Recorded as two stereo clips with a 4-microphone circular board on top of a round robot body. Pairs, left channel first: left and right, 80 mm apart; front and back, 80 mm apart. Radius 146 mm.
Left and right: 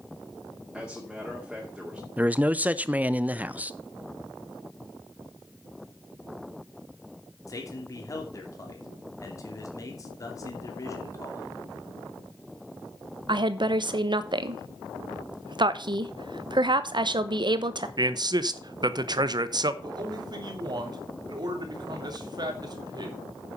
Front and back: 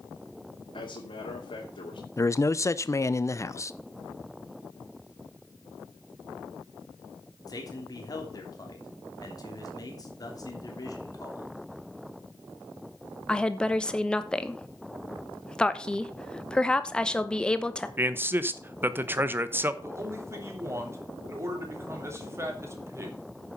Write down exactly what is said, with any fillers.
As a matter of fact, there was... There is no such man in the house. Satan beheld their plight, and to his mates thus in derision called. I had better say nothing, thought he. Perhaps I shall be able to... They insist that the treasure itself... The only thing you want in order to become as fat as a pig.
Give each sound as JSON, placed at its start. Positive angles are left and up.
{"t": 0.7, "sound": "a man speaking", "azimuth_deg": -5, "distance_m": 2.5}
{"t": 2.2, "sound": "a man speaking", "azimuth_deg": -25, "distance_m": 0.9}
{"t": 7.5, "sound": "a man speaking", "azimuth_deg": 40, "distance_m": 3.0}
{"t": 13.3, "sound": "a woman speaking", "azimuth_deg": -80, "distance_m": 1.2}
{"t": 18.0, "sound": "a man speaking", "azimuth_deg": -115, "distance_m": 1.1}
{"t": 19.8, "sound": "a man speaking", "azimuth_deg": -120, "distance_m": 3.5}